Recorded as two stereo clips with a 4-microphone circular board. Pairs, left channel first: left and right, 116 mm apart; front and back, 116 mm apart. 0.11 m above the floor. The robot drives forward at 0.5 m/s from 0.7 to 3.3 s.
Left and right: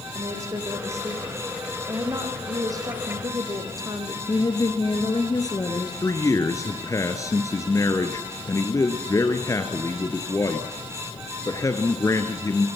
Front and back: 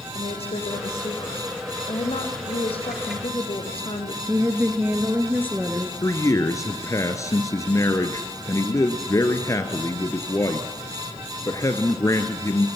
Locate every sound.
0.1 s a woman speaking: 25° right, 5 m; by 4.2 s 35° right, 4 m
4.3 s a woman speaking: 115° left, 1.9 m
6.0 s a man speaking: 45° left, 1.8 m